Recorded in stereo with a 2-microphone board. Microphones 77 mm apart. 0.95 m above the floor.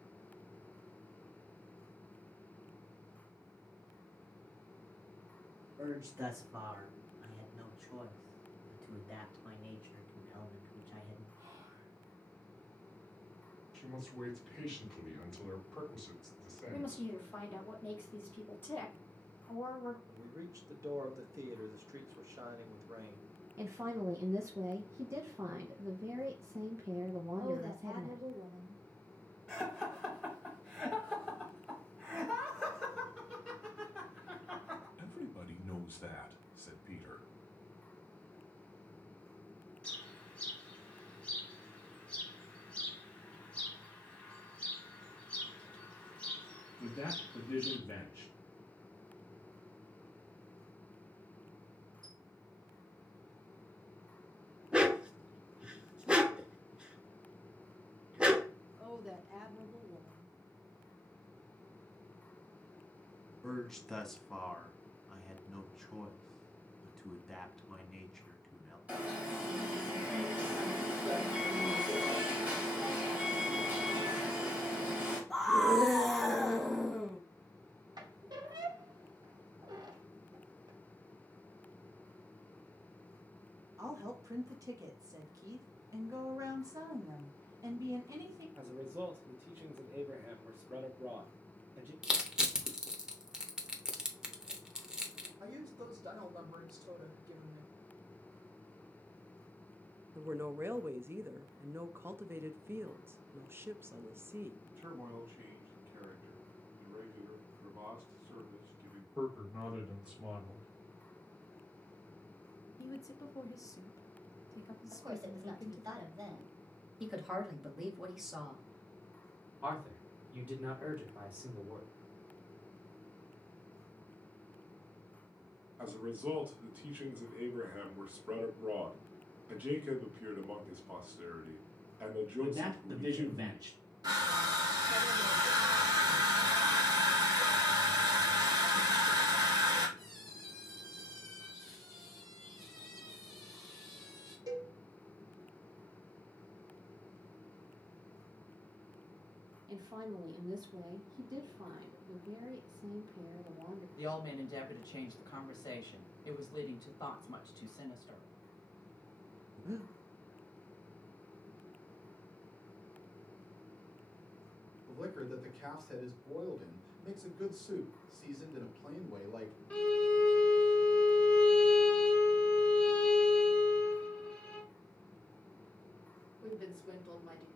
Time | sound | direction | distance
5.8 | a man speaking | 45° right (ahead or behind) | 1.6 m
11.3 | whispering | 45° right (ahead or behind) | 2 m
13.7 | a man speaking | 10° left (ahead or behind) | 3.5 m
16.7 | a woman speaking | 30° left (ahead or behind) | 2.5 m
20.1 | a man speaking | 45° right (ahead or behind) | 1.0 m
23.6 | a woman speaking | 35° right (ahead or behind) | 0.6 m
27.4 | a woman speaking | 65° right (ahead or behind) | 1.4 m
29.5 | laughter | 5° right (ahead or behind) | 1.2 m
35.0 | a man speaking | 25° left (ahead or behind) | 1.3 m
39.8 | a bird | 20° left (ahead or behind) | 1.2 m
46.8 | a man speaking | 30° left (ahead or behind) | 1.4 m
52.0 | a squeak | 55° right (ahead or behind) | 1.4 m
54.7 | a dog barking | 15° right (ahead or behind) | 0.6 m
58.8 | a woman speaking | 5° right (ahead or behind) | 0.9 m
63.4 | a man speaking | 5° left (ahead or behind) | 1.0 m
68.9 | an alarm | 15° right (ahead or behind) | 2.5 m
75.3 | a scream | centre (ahead or behind) | 1.0 m
78.0 | a squeak | 65° right (ahead or behind) | 0.9 m
83.8 | a woman speaking | 50° right (ahead or behind) | 1.3 m
88.6 | a man speaking | 25° right (ahead or behind) | 0.8 m
92.0 | crushing | 10° right (ahead or behind) | 0.9 m
95.4 | a woman speaking | 65° right (ahead or behind) | 2.0 m
100.2 | a woman speaking | 35° right (ahead or behind) | 0.5 m
104.7 | a man speaking | 25° right (ahead or behind) | 1.7 m
109.2 | a man speaking | centre (ahead or behind) | 2 m
112.8 | a woman speaking | 50° left (ahead or behind) | 0.8 m
114.9 | a woman speaking | 55° right (ahead or behind) | 1.8 m
117.0 | a woman speaking | 5° right (ahead or behind) | 1.5 m
119.6 | a man speaking | 20° right (ahead or behind) | 2 m
125.8 | a man speaking | 20° right (ahead or behind) | 1.7 m
132.4 | a man speaking | 60° right (ahead or behind) | 2 m
134.0 | crushing | 65° right (ahead or behind) | 1.1 m
140.0 | a squeak | 5° left (ahead or behind) | 3 m
144.5 | a cowbell | 55° right (ahead or behind) | 1.2 m
149.7 | a woman speaking | 70° right (ahead or behind) | 1.4 m
154.0 | a woman speaking | 60° left (ahead or behind) | 1.6 m
159.6 | breathing | 40° right (ahead or behind) | 0.6 m
164.9 | a man speaking | 10° left (ahead or behind) | 3 m
169.7 | a violin | 15° left (ahead or behind) | 0.9 m
176.4 | a woman speaking | 15° left (ahead or behind) | 3 m